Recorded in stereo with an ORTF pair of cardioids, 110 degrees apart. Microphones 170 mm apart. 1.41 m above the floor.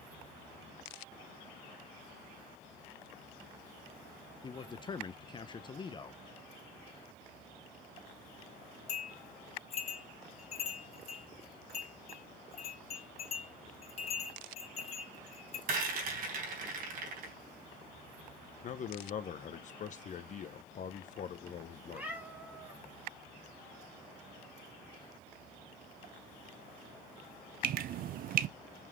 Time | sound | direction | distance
4.4 | a man speaking | 25° left | 0.7 m
8.9 | a bell | 35° left | 2.5 m
15.7 | a rattle | 55° right | 3 m
18.6 | a man speaking | 45° left | 0.9 m
21.9 | a cat meowing | 10° right | 1.9 m
27.6 | dripping | 55° right | 0.6 m